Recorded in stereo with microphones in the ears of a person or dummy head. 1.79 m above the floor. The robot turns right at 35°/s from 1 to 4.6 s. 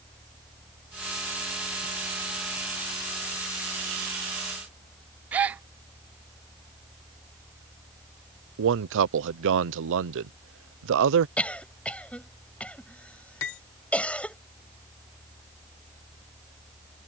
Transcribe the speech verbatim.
One couple had gone to London. The other...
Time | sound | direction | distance
5.3 | a gasp | 10° right (ahead or behind) | ?
8.6 | a man speaking | 70° right (ahead or behind) | ?
11.4 | a cough | 5° left (ahead or behind) | ?
13.4 | cutlery clinking | 75° left (ahead or behind) | ?